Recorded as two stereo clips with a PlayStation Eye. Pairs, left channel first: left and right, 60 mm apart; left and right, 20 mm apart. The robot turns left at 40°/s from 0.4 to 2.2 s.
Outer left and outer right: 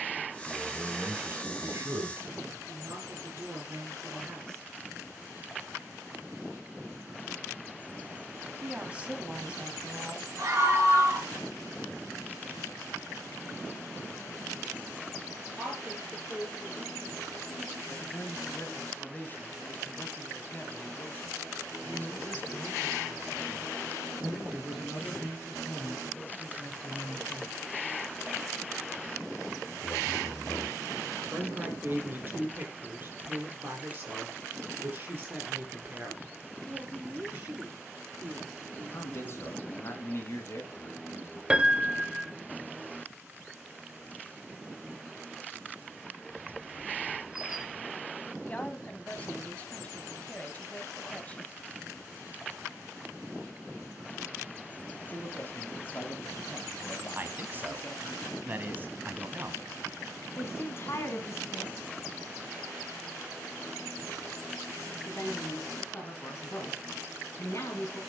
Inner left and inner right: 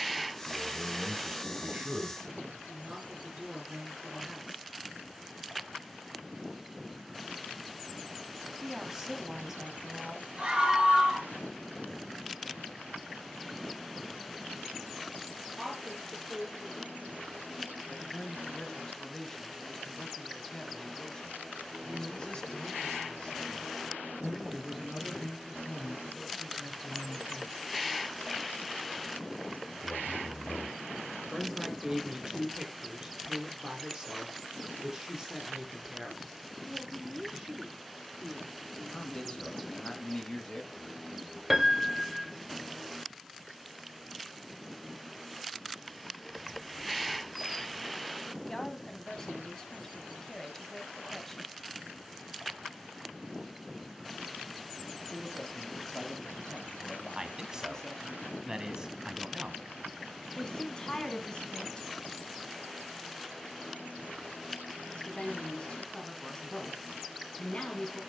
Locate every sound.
0.5 s a man speaking: 15° right, 2.5 m; by 2.2 s 85° right, 2.5 m
2.7 s a woman speaking: 40° right (ahead or behind), 2.5 m
8.6 s a woman speaking: 20° right (ahead or behind), 1.7 m
10.4 s a scream: 40° right (ahead or behind), 1.9 m
15.6 s a woman speaking: 15° left (ahead or behind), 3.5 m
17.9 s a man speaking: 35° left (ahead or behind), 1.1 m
21.8 s a woman speaking: 45° left (ahead or behind), 3.5 m
24.2 s a man speaking: centre (ahead or behind), 3 m
29.8 s a man speaking: 50° left (ahead or behind), 3 m
31.3 s a woman speaking: 35° right (ahead or behind), 3 m
36.7 s a woman speaking: 20° right (ahead or behind), 4 m
38.9 s a man speaking: 45° left (ahead or behind), 2.5 m
41.5 s a piano: 15° right (ahead or behind), 0.6 m
46.3 s a squeak: 10° right (ahead or behind), 1.9 m
48.4 s a woman speaking: 25° left (ahead or behind), 1.0 m
55.1 s a man speaking: 35° left (ahead or behind), 1.2 m
57.1 s a man speaking: 35° right (ahead or behind), 1.1 m
60.3 s a woman speaking: 45° left (ahead or behind), 2 m
64.9 s a woman speaking: 45° left (ahead or behind), 1.8 m